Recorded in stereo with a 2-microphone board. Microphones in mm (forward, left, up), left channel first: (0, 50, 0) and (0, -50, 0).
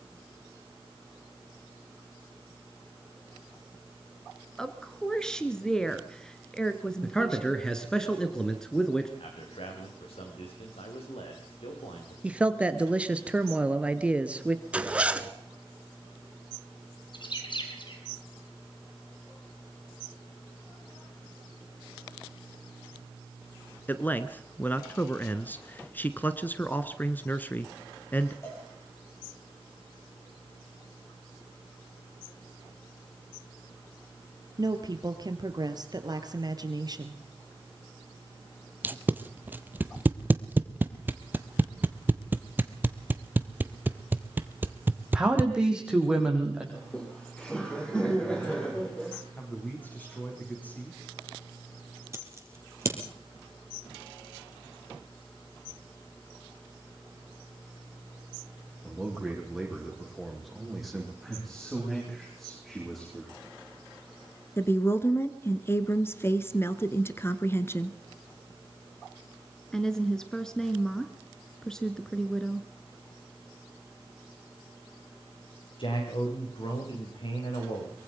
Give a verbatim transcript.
Of course she's there. Eric was impatient. The carpenter has special implements with which... After traveling for some distance, I was led, still blind. He felt that delicious turmoil of ideas, which... At length, when October ends, she clutches her offspring's nursery and... No people can progress that lacks imagination. How did these two women... Have the weeds destroyed the good seed? A low grade of labor that performs only simple... I'm so anxious, she whispered. The bewilderment in Abram's face melted into comprehension. And isn't his first name Mott? Pursued the pretty widow. Jack Odin groaned in pain and awoke.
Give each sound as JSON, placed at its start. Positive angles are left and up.
{"t": 4.6, "sound": "a woman speaking", "side_deg": 5, "distance_m": 1.8}
{"t": 7.0, "sound": "a man speaking", "side_deg": 5, "distance_m": 1.7}
{"t": 9.2, "sound": "a man speaking", "side_deg": 70, "distance_m": 6.5}
{"t": 12.2, "sound": "a man speaking", "side_deg": -15, "distance_m": 1.7}
{"t": 14.7, "sound": "a zipper", "side_deg": -10, "distance_m": 1.1}
{"t": 17.1, "sound": "a bird", "side_deg": 55, "distance_m": 4.0}
{"t": 23.9, "sound": "a man speaking", "side_deg": 20, "distance_m": 1.1}
{"t": 28.4, "sound": "a cowbell", "side_deg": 30, "distance_m": 8.0}
{"t": 34.6, "sound": "a woman speaking", "side_deg": -45, "distance_m": 2.5}
{"t": 38.8, "sound": "tape being pulled", "side_deg": -20, "distance_m": 0.9}
{"t": 45.1, "sound": "a man speaking", "side_deg": -10, "distance_m": 5.5}
{"t": 46.7, "sound": "laughter", "side_deg": 10, "distance_m": 5.0}
{"t": 49.4, "sound": "a man speaking", "side_deg": 20, "distance_m": 8.0}
{"t": 52.1, "sound": "scissors", "side_deg": -30, "distance_m": 3.0}
{"t": 58.8, "sound": "a man speaking", "side_deg": 0, "distance_m": 6.0}
{"t": 61.2, "sound": "a man speaking", "side_deg": 5, "distance_m": 8.5}
{"t": 64.6, "sound": "a woman speaking", "side_deg": 25, "distance_m": 1.2}
{"t": 69.7, "sound": "a woman speaking", "side_deg": 5, "distance_m": 1.3}
{"t": 75.8, "sound": "a man speaking", "side_deg": 60, "distance_m": 8.0}